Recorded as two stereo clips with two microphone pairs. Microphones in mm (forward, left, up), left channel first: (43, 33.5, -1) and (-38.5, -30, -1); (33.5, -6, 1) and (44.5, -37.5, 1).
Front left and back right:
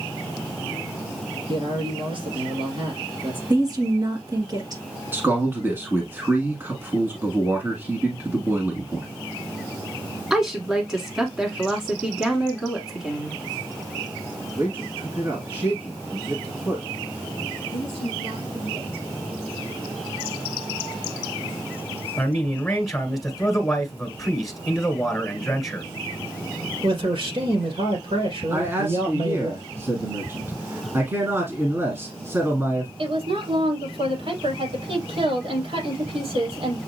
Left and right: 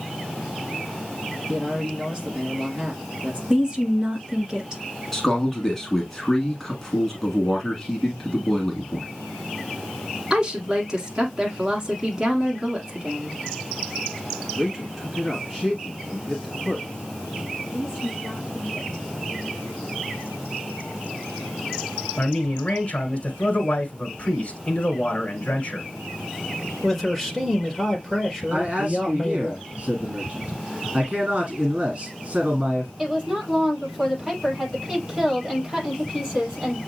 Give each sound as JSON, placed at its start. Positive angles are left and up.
{"t": 1.5, "sound": "a man speaking", "azimuth_deg": -125, "distance_m": 4.0}
{"t": 3.5, "sound": "a woman speaking", "azimuth_deg": -120, "distance_m": 2.0}
{"t": 5.1, "sound": "a man speaking", "azimuth_deg": -175, "distance_m": 1.2}
{"t": 10.3, "sound": "a woman speaking", "azimuth_deg": -65, "distance_m": 1.2}
{"t": 14.6, "sound": "a man speaking", "azimuth_deg": -140, "distance_m": 1.5}
{"t": 17.7, "sound": "a woman speaking", "azimuth_deg": -130, "distance_m": 4.5}
{"t": 22.2, "sound": "a man speaking", "azimuth_deg": 120, "distance_m": 1.6}
{"t": 26.8, "sound": "a man speaking", "azimuth_deg": -150, "distance_m": 2.5}
{"t": 28.5, "sound": "a man speaking", "azimuth_deg": -85, "distance_m": 1.8}
{"t": 33.0, "sound": "a woman speaking", "azimuth_deg": -135, "distance_m": 4.5}